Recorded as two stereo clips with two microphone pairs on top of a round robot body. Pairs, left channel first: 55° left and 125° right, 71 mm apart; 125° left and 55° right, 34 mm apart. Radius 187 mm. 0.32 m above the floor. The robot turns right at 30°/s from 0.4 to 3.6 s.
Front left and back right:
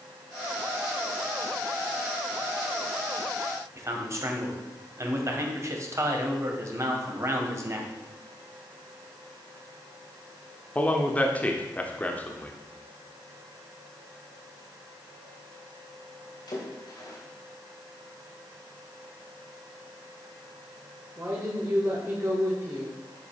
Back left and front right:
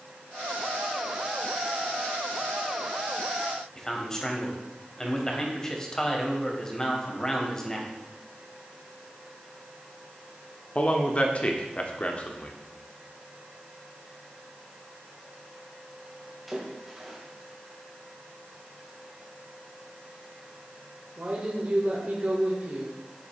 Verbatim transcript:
He found him strangled, and with the handkerchiefs tied over his mouth and round his neck. How long would that take? Asked Graham suddenly. Why didn't you let me go with you?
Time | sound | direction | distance
3.8 | a man speaking | 160° right | 2 m
10.8 | a man speaking | 135° left | 1.5 m
16.5 | a splash | 35° left | 3 m
21.2 | a woman speaking | 90° right | 2.0 m